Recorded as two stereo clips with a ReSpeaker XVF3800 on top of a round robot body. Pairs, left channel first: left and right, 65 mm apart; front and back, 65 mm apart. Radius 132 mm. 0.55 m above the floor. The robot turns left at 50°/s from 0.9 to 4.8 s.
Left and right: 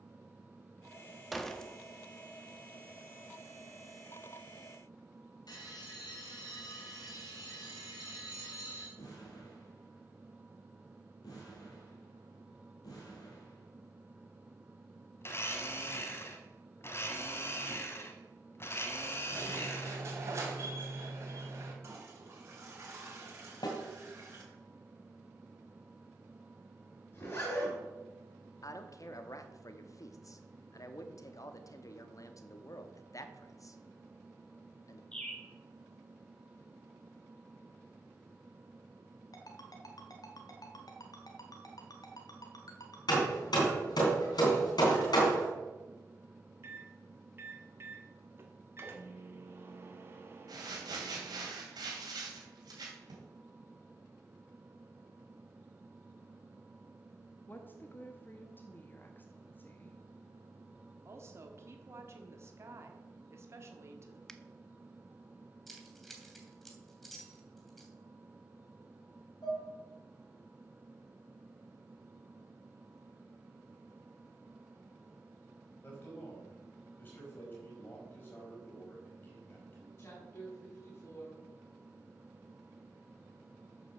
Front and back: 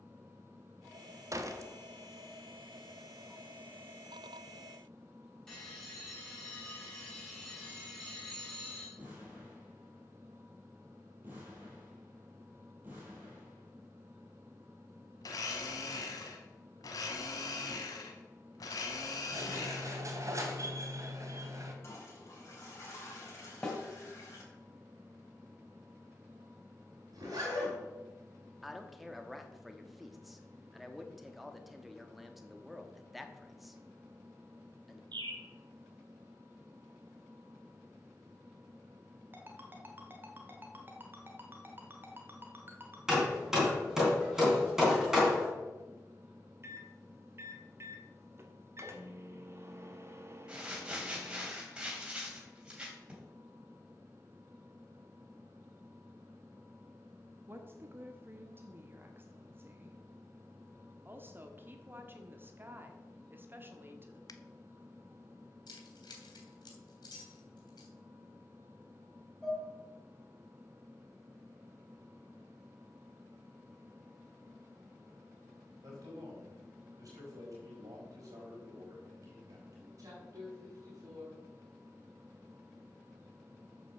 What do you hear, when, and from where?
1.3 s a door slam: 175° right, 1.1 m; by 1.8 s 160° left, 1.1 m
5.5 s a bell: 85° left, 3 m
9.0 s an explosion: 115° left, 3 m
15.2 s a blender: 40° left, 1.0 m
19.3 s a squeak: 135° right, 1.9 m
21.8 s a toilet flushing: 45° right, 4 m
23.6 s a snare drum: 80° left, 2 m
27.1 s a zipper: 145° left, 5 m
28.6 s a man speaking: 90° left, 1.1 m
35.1 s a bird: 170° left, 0.9 m
39.3 s a ringtone: 120° left, 1.1 m
43.1 s hammering: 95° left, 3.5 m
46.6 s a microwave: 135° right, 1.5 m
50.5 s crumpling: 105° right, 2.5 m
57.5 s a woman speaking: 140° left, 1.0 m
61.0 s a woman speaking: 130° right, 1.5 m
64.3 s a finger snap: 10° left, 0.8 m
65.7 s keys jangling: straight ahead, 3 m
69.4 s dishes clattering: 85° left, 4 m
75.8 s a man speaking: 150° left, 5 m
80.0 s a woman speaking: 140° left, 5 m